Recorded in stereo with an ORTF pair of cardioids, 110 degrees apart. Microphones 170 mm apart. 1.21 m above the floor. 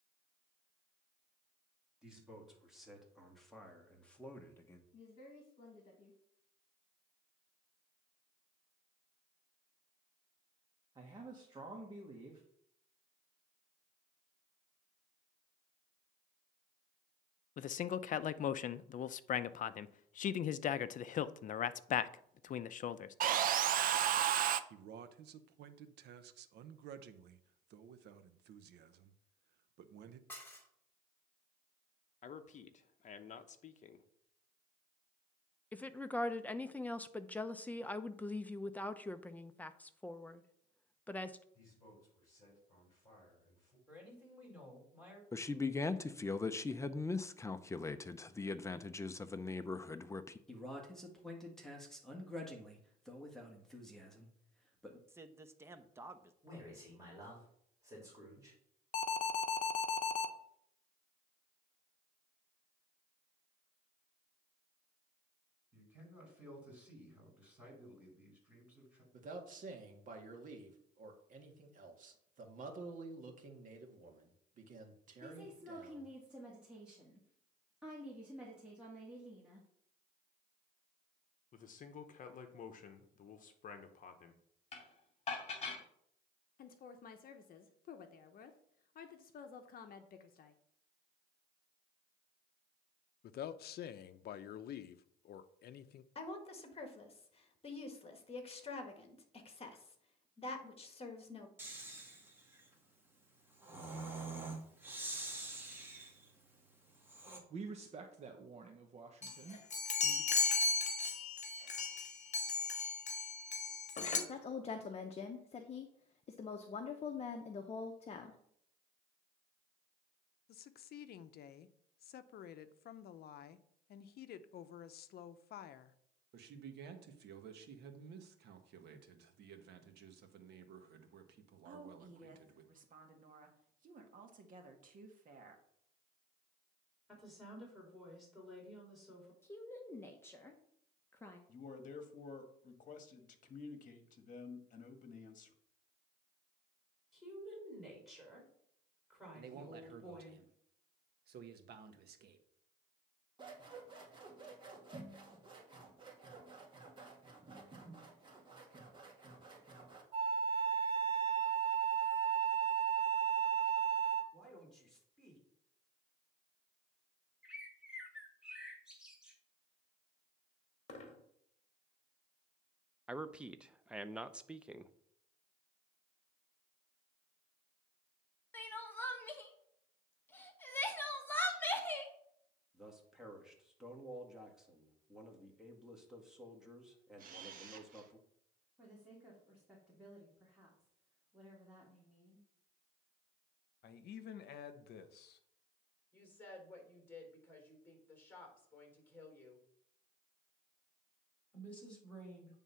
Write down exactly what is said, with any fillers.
These boats were set on fire and floated against. It is very splendid of you. I have a strong belief. With a single cat-like motion, the wolf sprang upon him, sheathing his dagger to the hilt in the rat's back between the shoulders. He wrought his appointed tasks ungrudgingly, though without enthusiasm. But when it... I repeat, I am not speaking. If it regarded anything else but jealousy, I would believe you without your bringing facts forward. But as... These boats were set on fire and... For anything we know, Meyer... She began to feel that she had miscalculated the advantages of a neighborhood where people... He wrought his appointed tasks ungrudgingly, though without enthusiasm. But... Said this damn dog was... Where is he, my love? Said Scrooge. You cannot fail to see how decidedly these dreams of... Without saying, by your leave, or anything else, the motherly-looking native woman began tearing down... They say smoking down. Leads to meditation. I leave you to meditate on Lady Lena. With a single cat-like motion, the wolf sprang upon him. Henceforth my services, for what they are worth, are at the disposal of Comrade Bickerstye. Without saying, by your leave, or anything... I want the superfluous, the useless, the extravagant, excess, that which serves no... We respect that warning of Washington. That old gentleman, Jim, said he, is the most wonderful man in the whole town. The succeeding day separated from the lie and heated over a slow fire. But she began to feel that she had miscalculated the advantages of a neighborhood where people are oh, well acquainted Edith, with... responded Nora, you are altogether too fair. At the sound of her voice, the lady on the sofa... Human nature, cried. You are therefore requested to communicate to them an open answer. Human nature, cried. And they won't let her boy. Go to him, so he is bound to escape. Why don't you speak? I repeat, I am not speaking. They don't love me! They don't love me! Thus perished Stonewall Jackson, one of the ablest of soldiers and one of the most up... For the sake of respectability, perhaps, whatever that may mean. I even add this. You said what you did because you think the shop's going to kill you. Missus Vrain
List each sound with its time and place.
2.0 s a man speaking: 5° right, 3 m; by 4.8 s 20° left, 1.1 m
4.9 s a woman speaking: 40° left, 1.9 m
10.9 s a man speaking: 25° right, 1.6 m
17.6 s a man speaking: 45° left, 0.5 m
23.2 s sawing: 50° right, 0.5 m
24.7 s a man speaking: 70° right, 0.8 m
30.3 s dishes clattering: 10° left, 2 m
32.2 s a man speaking: 45° left, 0.9 m
35.7 s a woman speaking: 10° left, 0.7 m
41.5 s a man speaking: 20° left, 5 m
43.9 s a man speaking: 10° right, 4 m
45.3 s a man speaking: 15° left, 0.6 m
50.5 s a man speaking: 5° left, 1.7 m
55.1 s a man speaking: 15° right, 0.9 m
56.4 s a man speaking: 15° right, 3.5 m
58.9 s an alarm: 45° left, 0.9 m
65.7 s a man speaking: 5° right, 5 m
69.1 s a man speaking: 45° right, 1.8 m
75.2 s a woman speaking: 5° right, 1.8 m
81.5 s a man speaking: 50° left, 1.0 m
84.7 s dishes clattering: 35° left, 2 m
86.6 s a woman speaking: 55° left, 0.8 m
93.2 s a man speaking: 60° left, 0.6 m
96.2 s a woman speaking: 35° left, 1.7 m
101.6 s snoring: 10° right, 1.8 m
107.5 s a man speaking: 40° right, 1.0 m
109.2 s a chime: 40° left, 1.5 m
114.3 s a woman speaking: 35° left, 0.9 m
120.5 s a woman speaking: 65° left, 0.7 m
126.3 s a man speaking: 65° right, 1.4 m
131.7 s a woman speaking: 45° right, 1.9 m
137.1 s a woman speaking: straight ahead, 4.5 m
139.4 s a woman speaking: 15° left, 1.0 m
141.5 s a man speaking: 45° left, 1.5 m
147.1 s a woman speaking: straight ahead, 5 m
149.3 s a man speaking: 60° right, 1.3 m
153.4 s scissors: 25° right, 2 m
160.1 s a flute: 30° right, 1.9 m
164.3 s a man speaking: 5° left, 4 m
167.4 s a bird: 5° right, 1.8 m
170.9 s a dropped coin: 40° left, 1.7 m
173.1 s a man speaking: 5° right, 0.6 m
178.5 s crying: 10° left, 1.3 m
182.7 s a man speaking: 5° right, 2 m
187.2 s a camera shutter: 50° right, 1.2 m
188.8 s a woman speaking: 5° right, 3 m
193.8 s a man speaking: 65° left, 1.0 m
196.1 s a woman speaking: 15° left, 4 m
201.5 s a woman speaking: 10° left, 5 m